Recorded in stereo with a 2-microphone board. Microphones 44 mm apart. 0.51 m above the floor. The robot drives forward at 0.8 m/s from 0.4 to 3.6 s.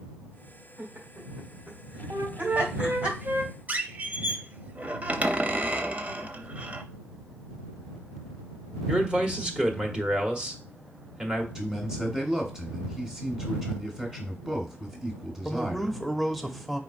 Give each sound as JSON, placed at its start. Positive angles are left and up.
{"t": 0.8, "sound": "laughter", "side_deg": -50, "distance_m": 1.5}
{"t": 2.1, "sound": "a flute", "side_deg": -65, "distance_m": 0.8}
{"t": 3.7, "sound": "a squeak", "side_deg": -35, "distance_m": 0.6}
{"t": 8.9, "sound": "a man speaking", "side_deg": -15, "distance_m": 0.9}
{"t": 11.6, "sound": "a man speaking", "side_deg": -10, "distance_m": 1.1}
{"t": 15.4, "sound": "a man speaking", "side_deg": 5, "distance_m": 0.6}